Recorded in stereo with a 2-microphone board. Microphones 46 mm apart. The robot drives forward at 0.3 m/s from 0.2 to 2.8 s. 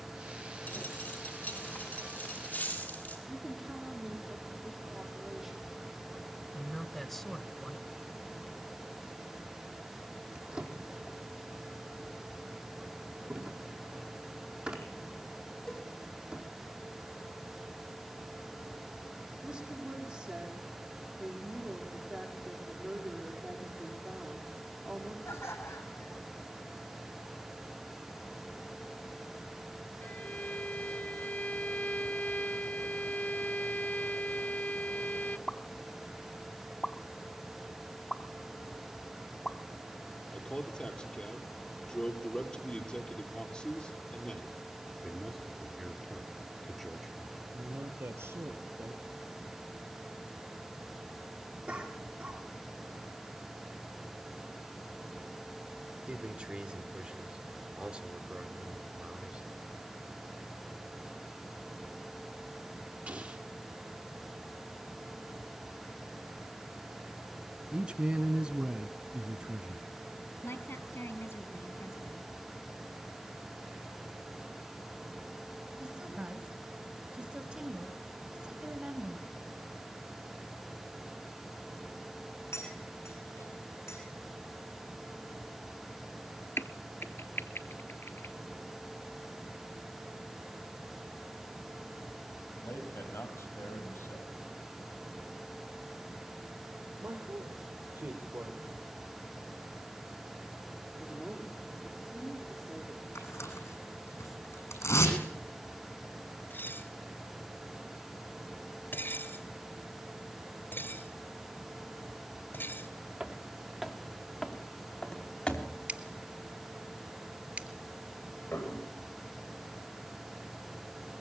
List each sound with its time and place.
0.7 s a dropped coin: 35° left (ahead or behind), 7 m; by 3.2 s 30° left (ahead or behind), 7.5 m
3.3 s a woman speaking: 10° right (ahead or behind), 5 m
6.5 s a man speaking: 5° left (ahead or behind), 1.2 m
10.3 s a drawer: 25° right (ahead or behind), 4 m
15.7 s a cowbell: 15° left (ahead or behind), 5 m
19.4 s a woman speaking: 25° right (ahead or behind), 9 m
25.2 s laughter: 60° left (ahead or behind), 7 m
30.0 s a violin: 35° left (ahead or behind), 2.5 m
35.5 s a pop: 15° left (ahead or behind), 1.2 m
40.3 s a man speaking: 15° left (ahead or behind), 3.5 m
44.9 s a man speaking: centre (ahead or behind), 1.9 m
47.5 s a man speaking: 65° right (ahead or behind), 3.5 m
51.7 s a cough: 30° right (ahead or behind), 9.5 m
56.1 s a man speaking: 25° right (ahead or behind), 1.7 m
63.1 s an explosion: 35° right (ahead or behind), 2.5 m
67.7 s a man speaking: 25° right (ahead or behind), 1.3 m
70.4 s a woman speaking: 60° left (ahead or behind), 3.5 m
75.8 s a woman speaking: 25° right (ahead or behind), 1.7 m
82.5 s cutlery clinking: 75° left (ahead or behind), 7.5 m
86.6 s a crack: 60° left (ahead or behind), 1.6 m
92.6 s a man speaking: 60° left (ahead or behind), 6.5 m
97.0 s a man speaking: 55° right (ahead or behind), 3.5 m
101.0 s a woman speaking: 15° right (ahead or behind), 6 m
103.2 s tearing paper: 70° left (ahead or behind), 8 m
106.5 s dishes clattering: 50° left (ahead or behind), 2 m
113.2 s footsteps: 20° right (ahead or behind), 2.5 m; by 115.7 s 20° left (ahead or behind), 5 m
115.9 s scissors: 35° right (ahead or behind), 3 m
118.5 s dishes clattering: 55° left (ahead or behind), 8 m